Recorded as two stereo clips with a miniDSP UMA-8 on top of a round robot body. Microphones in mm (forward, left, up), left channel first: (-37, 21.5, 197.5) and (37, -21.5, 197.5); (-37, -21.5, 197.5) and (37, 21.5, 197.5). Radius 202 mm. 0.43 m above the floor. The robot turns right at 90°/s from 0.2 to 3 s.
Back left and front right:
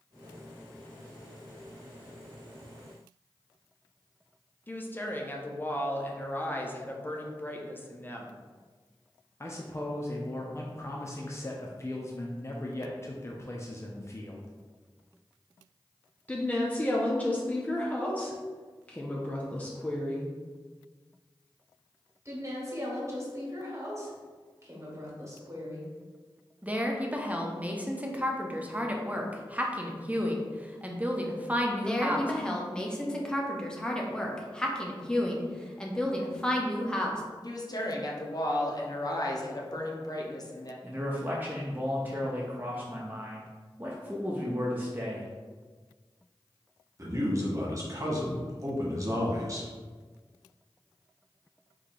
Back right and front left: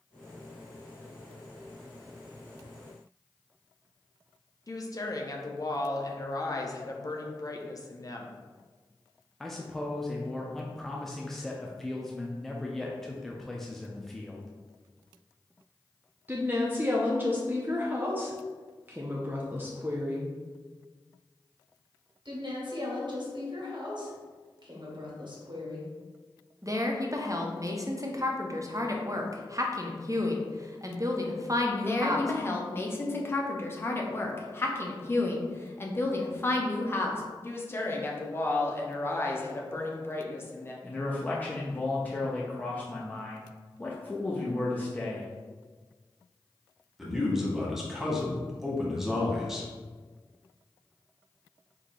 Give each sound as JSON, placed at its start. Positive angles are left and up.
{"t": 4.7, "sound": "a woman speaking", "azimuth_deg": -155, "distance_m": 0.9}
{"t": 9.4, "sound": "a man speaking", "azimuth_deg": 125, "distance_m": 0.8}
{"t": 16.3, "sound": "a woman speaking", "azimuth_deg": 85, "distance_m": 0.9}
{"t": 22.2, "sound": "a woman speaking", "azimuth_deg": 20, "distance_m": 1.7}
{"t": 26.6, "sound": "a woman speaking", "azimuth_deg": 35, "distance_m": 0.9}
{"t": 31.8, "sound": "a woman speaking", "azimuth_deg": -140, "distance_m": 1.1}
{"t": 37.4, "sound": "a woman speaking", "azimuth_deg": 155, "distance_m": 1.0}
{"t": 40.8, "sound": "a man speaking", "azimuth_deg": -90, "distance_m": 0.9}
{"t": 47.0, "sound": "a man speaking", "azimuth_deg": -55, "distance_m": 1.6}